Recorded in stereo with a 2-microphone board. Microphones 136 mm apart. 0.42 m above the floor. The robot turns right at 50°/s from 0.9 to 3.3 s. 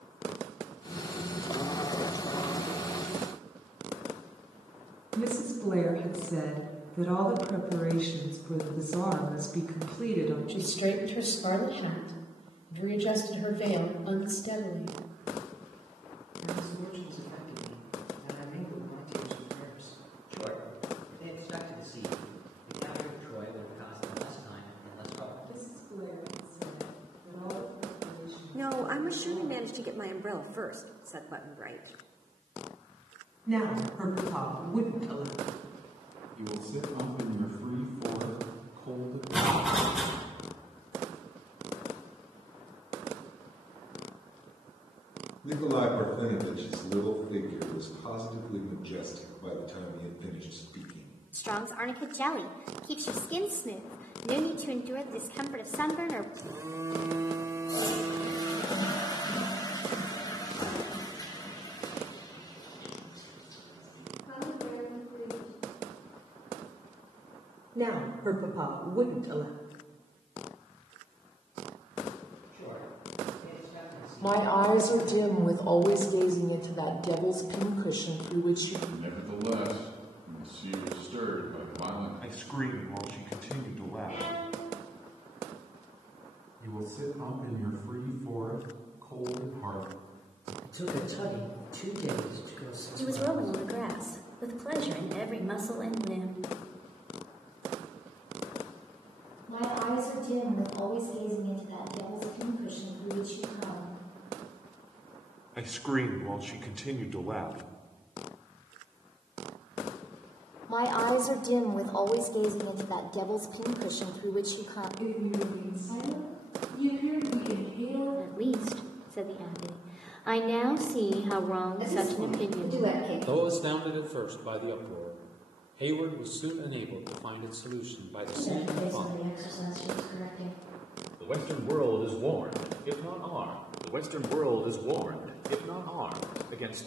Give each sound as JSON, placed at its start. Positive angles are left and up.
{"t": 5.2, "sound": "a woman speaking", "side_deg": 5, "distance_m": 3.0}
{"t": 10.5, "sound": "a woman speaking", "side_deg": 55, "distance_m": 1.9}
{"t": 16.4, "sound": "a man speaking", "side_deg": 70, "distance_m": 4.0}
{"t": 20.3, "sound": "a man speaking", "side_deg": 15, "distance_m": 5.0}
{"t": 25.4, "sound": "a woman speaking", "side_deg": -30, "distance_m": 4.5}
{"t": 28.5, "sound": "a woman speaking", "side_deg": -20, "distance_m": 0.9}
{"t": 33.5, "sound": "a woman speaking", "side_deg": -5, "distance_m": 4.0}
{"t": 36.4, "sound": "a man speaking", "side_deg": -55, "distance_m": 3.5}
{"t": 39.3, "sound": "a zipper", "side_deg": 0, "distance_m": 7.0}
{"t": 45.4, "sound": "a man speaking", "side_deg": 40, "distance_m": 4.0}
{"t": 51.3, "sound": "a woman speaking", "side_deg": 15, "distance_m": 0.8}
{"t": 56.4, "sound": "a phone buzzing", "side_deg": -20, "distance_m": 0.7}
{"t": 57.7, "sound": "a toilet flushing", "side_deg": 30, "distance_m": 2.5}
{"t": 64.2, "sound": "a woman speaking", "side_deg": 35, "distance_m": 5.5}
{"t": 67.8, "sound": "a woman speaking", "side_deg": -30, "distance_m": 1.2}
{"t": 72.5, "sound": "a man speaking", "side_deg": 80, "distance_m": 6.0}
{"t": 74.2, "sound": "a woman speaking", "side_deg": 30, "distance_m": 1.3}
{"t": 78.9, "sound": "a man speaking", "side_deg": -50, "distance_m": 3.0}
{"t": 82.2, "sound": "a man speaking", "side_deg": 10, "distance_m": 2.5}
{"t": 84.1, "sound": "a violin", "side_deg": 70, "distance_m": 5.5}
{"t": 86.6, "sound": "a man speaking", "side_deg": -20, "distance_m": 3.5}
{"t": 90.6, "sound": "a man speaking", "side_deg": 25, "distance_m": 4.0}
{"t": 93.0, "sound": "a woman speaking", "side_deg": -5, "distance_m": 1.9}
{"t": 99.5, "sound": "a woman speaking", "side_deg": 80, "distance_m": 4.5}
{"t": 105.6, "sound": "a man speaking", "side_deg": 0, "distance_m": 1.2}
{"t": 110.7, "sound": "a woman speaking", "side_deg": 30, "distance_m": 0.9}
{"t": 115.0, "sound": "a woman speaking", "side_deg": 40, "distance_m": 4.0}
{"t": 118.2, "sound": "a woman speaking", "side_deg": 5, "distance_m": 1.1}
{"t": 121.8, "sound": "a woman speaking", "side_deg": -45, "distance_m": 1.8}
{"t": 123.3, "sound": "a man speaking", "side_deg": -45, "distance_m": 1.1}
{"t": 128.3, "sound": "a woman speaking", "side_deg": 80, "distance_m": 6.5}
{"t": 131.2, "sound": "a man speaking", "side_deg": -15, "distance_m": 1.3}
{"t": 133.8, "sound": "a man speaking", "side_deg": -20, "distance_m": 1.2}